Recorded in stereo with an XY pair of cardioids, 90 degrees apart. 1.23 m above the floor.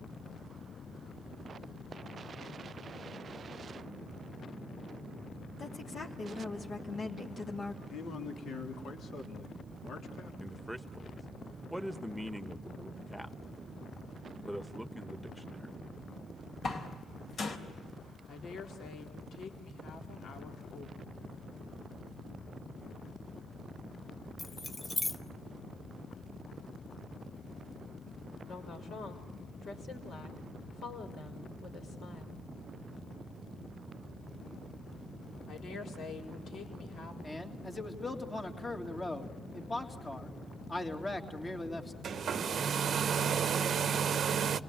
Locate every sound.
5.6 s a woman speaking: 50° left, 2.5 m
7.9 s a man speaking: 65° left, 3 m
10.4 s a man speaking: straight ahead, 1.7 m
16.6 s a door slam: 60° left, 4 m
18.3 s a woman speaking: 70° left, 2.5 m
24.4 s keys jangling: 20° left, 1.2 m
28.5 s a woman speaking: 70° left, 5 m
35.5 s a woman speaking: 65° left, 4 m
37.2 s a man speaking: 25° left, 3 m
42.0 s a hair dryer: 60° right, 0.8 m